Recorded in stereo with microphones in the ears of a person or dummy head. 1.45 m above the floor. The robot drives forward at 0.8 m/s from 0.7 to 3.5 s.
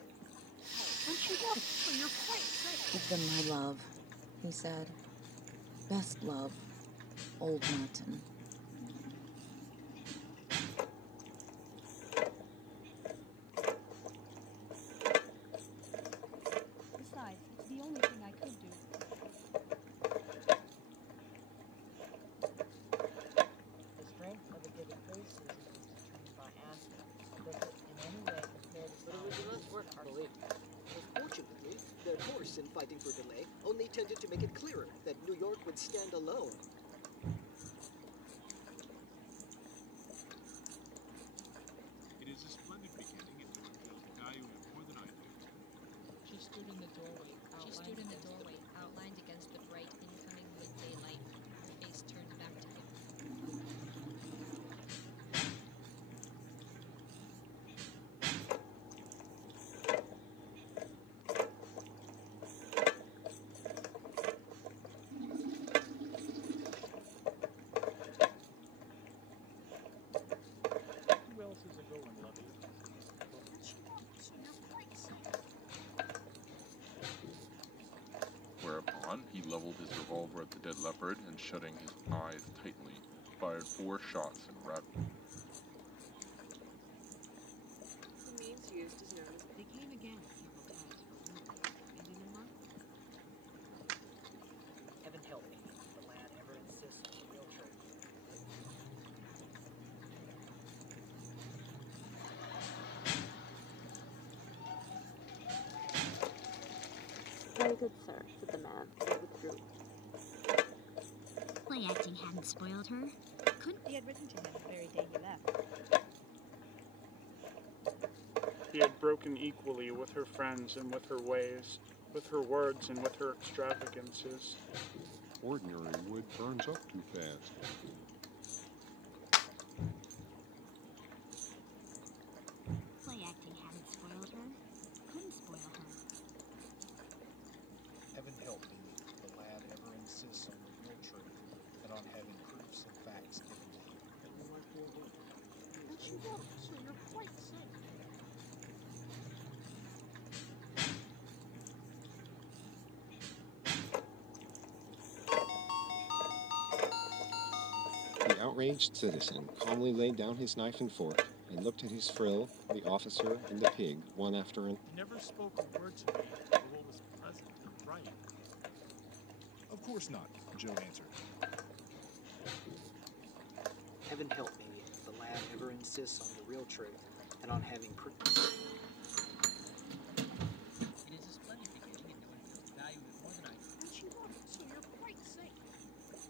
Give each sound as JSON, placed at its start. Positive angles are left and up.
{"t": 1.1, "sound": "a woman speaking", "side_deg": -15}
{"t": 2.9, "sound": "a woman speaking", "side_deg": -10}
{"t": 8.7, "sound": "a splash", "side_deg": 35}
{"t": 17.0, "sound": "a woman speaking", "side_deg": 5}
{"t": 24.0, "sound": "a woman speaking", "side_deg": 0}
{"t": 29.1, "sound": "a man speaking", "side_deg": -35}
{"t": 31.2, "sound": "a man speaking", "side_deg": 45}
{"t": 42.2, "sound": "a man speaking", "side_deg": 70}
{"t": 46.2, "sound": "a woman speaking", "side_deg": 30}
{"t": 47.6, "sound": "a woman speaking", "side_deg": 65}
{"t": 53.2, "sound": "a splash", "side_deg": -15}
{"t": 65.1, "sound": "a splash", "side_deg": -50}
{"t": 71.3, "sound": "a man speaking", "side_deg": -5}
{"t": 73.5, "sound": "a woman speaking", "side_deg": 65}
{"t": 78.6, "sound": "a man speaking", "side_deg": -5}
{"t": 88.3, "sound": "a woman speaking", "side_deg": -50}
{"t": 89.6, "sound": "a woman speaking", "side_deg": 0}
{"t": 91.5, "sound": "a crack", "side_deg": -70}
{"t": 95.0, "sound": "a man speaking", "side_deg": -15}
{"t": 97.0, "sound": "tearing paper", "side_deg": -35}
{"t": 102.0, "sound": "laughter", "side_deg": 65}
{"t": 107.6, "sound": "a woman speaking", "side_deg": 15}
{"t": 111.7, "sound": "a woman speaking", "side_deg": 70}
{"t": 113.9, "sound": "a woman speaking", "side_deg": -40}
{"t": 118.7, "sound": "a man speaking", "side_deg": -5}
{"t": 125.4, "sound": "a man speaking", "side_deg": -40}
{"t": 129.3, "sound": "a clap", "side_deg": 55}
{"t": 133.1, "sound": "a woman speaking", "side_deg": -5}
{"t": 138.1, "sound": "a man speaking", "side_deg": 20}
{"t": 144.3, "sound": "a man speaking", "side_deg": 60}
{"t": 145.9, "sound": "a woman speaking", "side_deg": 25}
{"t": 155.3, "sound": "a ringtone", "side_deg": 75}
{"t": 158.3, "sound": "a man speaking", "side_deg": -25}
{"t": 164.9, "sound": "a man speaking", "side_deg": 65}
{"t": 169.7, "sound": "a man speaking", "side_deg": 35}
{"t": 174.1, "sound": "a man speaking", "side_deg": 20}
{"t": 178.2, "sound": "a bell", "side_deg": -85}
{"t": 181.0, "sound": "a man speaking", "side_deg": 65}
{"t": 183.8, "sound": "a woman speaking", "side_deg": 35}